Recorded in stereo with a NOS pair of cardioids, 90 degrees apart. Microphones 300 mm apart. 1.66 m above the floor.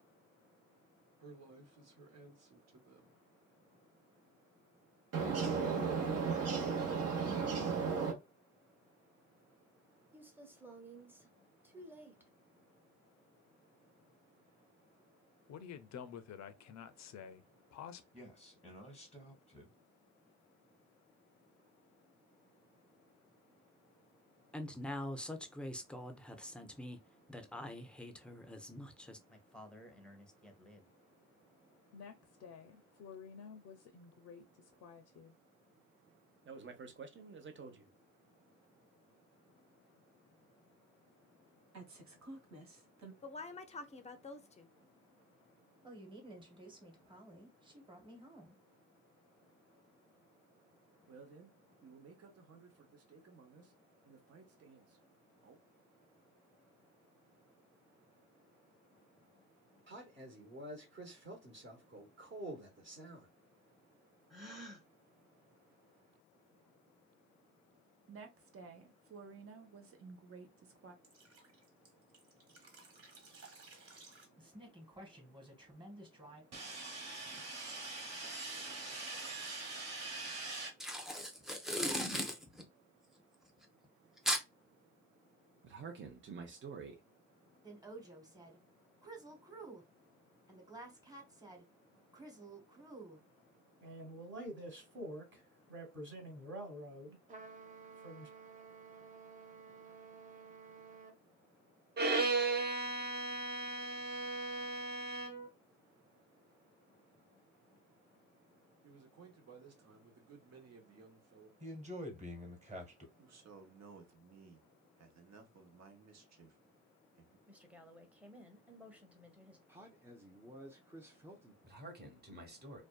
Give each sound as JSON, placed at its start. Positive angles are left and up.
{"t": 1.2, "sound": "a woman speaking", "azimuth_deg": -65, "distance_m": 1.2}
{"t": 5.1, "sound": "a bird", "azimuth_deg": -55, "distance_m": 0.8}
{"t": 10.1, "sound": "a woman speaking", "azimuth_deg": -5, "distance_m": 0.9}
{"t": 15.5, "sound": "a man speaking", "azimuth_deg": 60, "distance_m": 0.6}
{"t": 18.1, "sound": "a man speaking", "azimuth_deg": 5, "distance_m": 0.9}
{"t": 24.5, "sound": "a woman speaking", "azimuth_deg": 5, "distance_m": 0.5}
{"t": 29.3, "sound": "a man speaking", "azimuth_deg": 0, "distance_m": 0.8}
{"t": 31.9, "sound": "a woman speaking", "azimuth_deg": 60, "distance_m": 0.6}
{"t": 36.5, "sound": "a man speaking", "azimuth_deg": -40, "distance_m": 0.8}
{"t": 41.7, "sound": "a woman speaking", "azimuth_deg": -65, "distance_m": 1.3}
{"t": 43.2, "sound": "a woman speaking", "azimuth_deg": 20, "distance_m": 0.6}
{"t": 45.8, "sound": "a woman speaking", "azimuth_deg": -15, "distance_m": 1.2}
{"t": 51.1, "sound": "a man speaking", "azimuth_deg": -55, "distance_m": 0.9}
{"t": 59.9, "sound": "a man speaking", "azimuth_deg": -40, "distance_m": 1.1}
{"t": 64.3, "sound": "a gasp", "azimuth_deg": 0, "distance_m": 0.8}
{"t": 68.1, "sound": "a woman speaking", "azimuth_deg": -50, "distance_m": 0.9}
{"t": 71.0, "sound": "dripping", "azimuth_deg": -50, "distance_m": 1.3}
{"t": 74.4, "sound": "a man speaking", "azimuth_deg": -15, "distance_m": 1.4}
{"t": 76.5, "sound": "sawing", "azimuth_deg": -60, "distance_m": 1.3}
{"t": 80.8, "sound": "tape being pulled", "azimuth_deg": 0, "distance_m": 0.6}
{"t": 85.6, "sound": "a man speaking", "azimuth_deg": -40, "distance_m": 0.6}
{"t": 87.6, "sound": "a woman speaking", "azimuth_deg": -15, "distance_m": 1.2}
{"t": 93.8, "sound": "a man speaking", "azimuth_deg": -40, "distance_m": 1.3}
{"t": 97.3, "sound": "a trumpet", "azimuth_deg": -25, "distance_m": 0.6}
{"t": 102.0, "sound": "a violin", "azimuth_deg": -35, "distance_m": 0.7}
{"t": 108.8, "sound": "a man speaking", "azimuth_deg": -60, "distance_m": 1.1}
{"t": 111.6, "sound": "a man speaking", "azimuth_deg": -25, "distance_m": 1.2}
{"t": 113.2, "sound": "a man speaking", "azimuth_deg": -60, "distance_m": 1.0}
{"t": 117.5, "sound": "a woman speaking", "azimuth_deg": -5, "distance_m": 0.9}
{"t": 119.7, "sound": "a man speaking", "azimuth_deg": -10, "distance_m": 0.5}
{"t": 121.6, "sound": "a man speaking", "azimuth_deg": -35, "distance_m": 1.2}